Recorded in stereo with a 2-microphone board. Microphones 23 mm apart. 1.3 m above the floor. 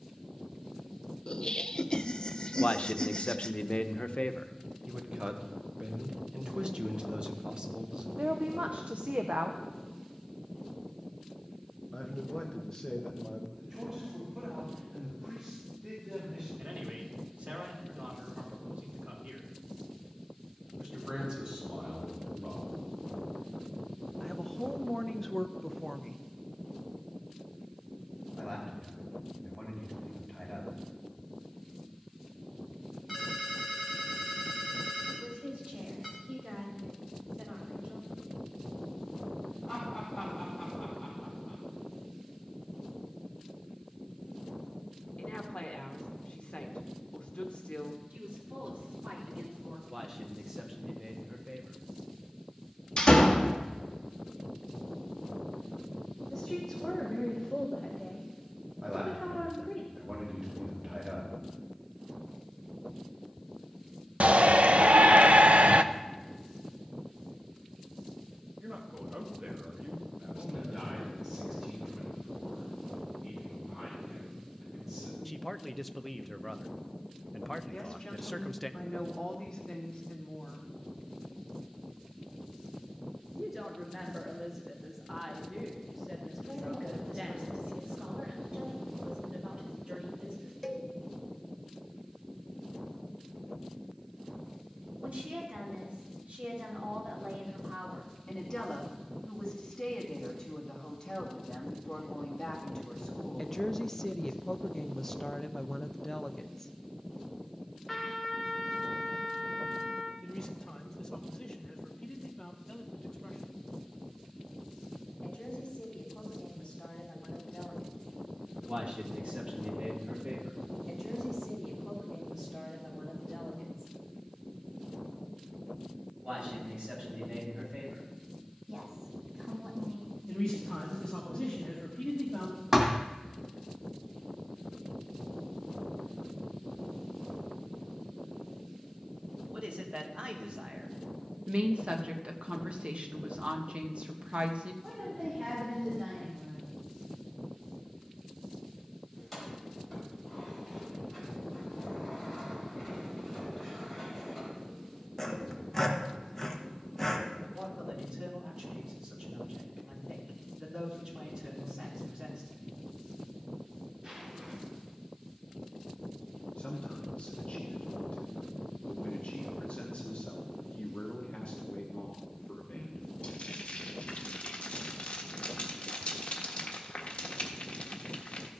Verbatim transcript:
Why should an exception be made in her favor? He would cut, bend, and twist you into those impossibles. There'll be much to see about. I've neglected to say that my... The choices were put out and the priests did their mission. At any rate, Sarah and her daughter are proposing to come here. Mister Francis smiled and bowed. I have a whole morning's work before me. I laughed at him. I wanted you to leave him tied up. It was his chair. He died in it, said Aunt Rachel. In our play hours, she sat or stood still. She was full of spite against Lord. Why should an exception be made in her favor? The streets were very full that day. I laughed. He thought I'm pretty. I wanted you to leave him tied up. You're not going out there, are you? Evelyn died in sixteen twenty-four, leaving behind him a considerable... She partly disbelieved her brother, and partly yes, thought that circumstance... I know all these things and more. You don't remember Elizabeth as I do, said Mister Very good of this person to see a scholar and a gentleman who isn't about his dirty business. When she had done this, she had done all that lay in her power. And Adela, who was to stay a day or two at the hotel with them before going back into her school. At Jersey City, a poker game was started by one of the delegates. In recent times, this opposition has repeatedly found eloquent expression. At Jersey City, a poker game was started by one of the delegates. Why should an exception be made in her favor? At Jersey City, a poker game was started by one of the delegates. Why should an exception be made in her favor? Yes, come what may. In recent times, this opposition has repeatedly found... What is it that I desire? The main subject of conversation was Aunt Jane's surprising... Why don't they have it in the dining room? What other internal attributes of such an object can I think than those which my internal sense presents to me? Sometimes a chief is wanted, but when a chief presents himself, he rarely has to wait long for a band to form.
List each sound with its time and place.
1.3 s laughter: 40° left (ahead or behind), 0.6 m
2.6 s a man speaking: 55° left (ahead or behind), 0.7 m
4.9 s a man speaking: 40° right (ahead or behind), 1.3 m
8.2 s a woman speaking: 75° right (ahead or behind), 0.6 m
11.9 s a man speaking: 20° left (ahead or behind), 1.0 m
13.6 s a man speaking: 20° right (ahead or behind), 4.5 m
16.6 s a man speaking: 90° right, 2.5 m
20.8 s a man speaking: 35° right (ahead or behind), 5.5 m
24.2 s a woman speaking: 5° left (ahead or behind), 0.8 m
28.4 s a man speaking: centre (ahead or behind), 5 m
33.1 s a ringtone: 10° right (ahead or behind), 3.5 m
35.1 s a woman speaking: 70° right (ahead or behind), 5 m
39.7 s laughter: centre (ahead or behind), 3 m
45.2 s a woman speaking: 50° left (ahead or behind), 1.6 m
48.1 s a woman speaking: 80° right, 3 m
49.9 s a man speaking: 20° right (ahead or behind), 1.0 m
53.0 s a door slam: 40° left (ahead or behind), 1.5 m
56.3 s a woman speaking: 5° left (ahead or behind), 1.4 m
58.8 s a man speaking: 30° right (ahead or behind), 2 m
64.2 s a shout: 75° right (ahead or behind), 0.7 m
68.6 s a man speaking: 60° right (ahead or behind), 1.6 m
70.3 s a man speaking: 10° right (ahead or behind), 5 m
75.2 s a man speaking: 5° left (ahead or behind), 0.5 m
77.7 s a woman speaking: 30° left (ahead or behind), 2.5 m
83.3 s a woman speaking: 10° right (ahead or behind), 1.1 m
86.4 s a woman speaking: 40° right (ahead or behind), 5 m
90.6 s a cowbell: 5° left (ahead or behind), 1.4 m
95.0 s a woman speaking: 75° right (ahead or behind), 3 m
98.3 s a woman speaking: 25° left (ahead or behind), 2.5 m
103.4 s a woman speaking: 15° left (ahead or behind), 0.5 m
107.9 s a trumpet: 5° left (ahead or behind), 1.8 m
110.2 s a man speaking: 25° left (ahead or behind), 1.4 m
115.2 s a woman speaking: 45° left (ahead or behind), 3.5 m
118.7 s a man speaking: 60° right (ahead or behind), 1.6 m
120.9 s a woman speaking: 15° right (ahead or behind), 3.5 m
126.2 s a man speaking: 45° right (ahead or behind), 6 m
128.7 s a woman speaking: 15° right (ahead or behind), 1.7 m
130.3 s a man speaking: 20° left (ahead or behind), 2.0 m
132.7 s a thud: 15° right (ahead or behind), 2 m
139.4 s a man speaking: 55° right (ahead or behind), 1.7 m
141.5 s a woman speaking: 60° right (ahead or behind), 1.3 m
144.8 s a woman speaking: 50° right (ahead or behind), 2.5 m
149.2 s keys jangling: centre (ahead or behind), 4.5 m
155.2 s sawing: 10° left (ahead or behind), 1.3 m
157.4 s a man speaking: 35° right (ahead or behind), 4.5 m
164.0 s a zipper: 35° right (ahead or behind), 3.5 m
166.6 s a man speaking: 60° left (ahead or behind), 1.0 m
173.2 s frying: 55° left (ahead or behind), 1.3 m